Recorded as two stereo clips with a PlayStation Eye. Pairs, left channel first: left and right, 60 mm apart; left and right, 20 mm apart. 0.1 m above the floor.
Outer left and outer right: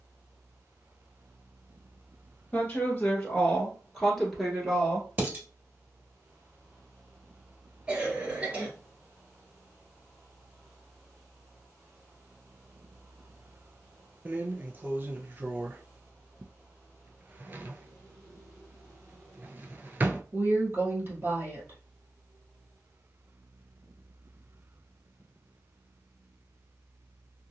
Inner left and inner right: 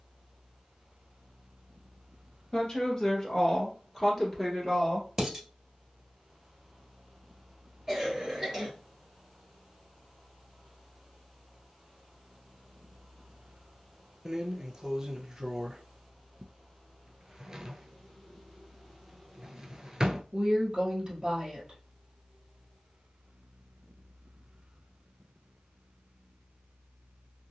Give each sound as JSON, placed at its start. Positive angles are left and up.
{"t": 2.5, "sound": "a woman speaking", "side_deg": 25, "distance_m": 1.7}
{"t": 5.2, "sound": "dishes clattering", "side_deg": -30, "distance_m": 1.2}
{"t": 7.9, "sound": "a cough", "side_deg": -20, "distance_m": 1.9}
{"t": 14.2, "sound": "a drawer", "side_deg": -35, "distance_m": 0.5}
{"t": 20.3, "sound": "a woman speaking", "side_deg": -40, "distance_m": 1.8}